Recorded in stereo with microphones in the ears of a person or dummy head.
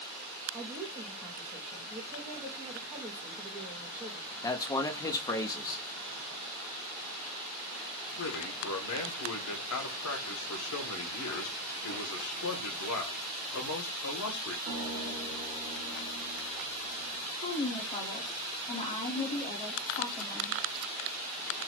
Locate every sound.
0.5 s a woman speaking: 5° right (ahead or behind), 0.8 m
4.4 s a man speaking: 20° left (ahead or behind), 0.6 m
8.2 s a man speaking: 90° left, 1.0 m
14.7 s a guitar: 25° right (ahead or behind), 1.3 m
17.3 s a woman speaking: 35° left (ahead or behind), 1.2 m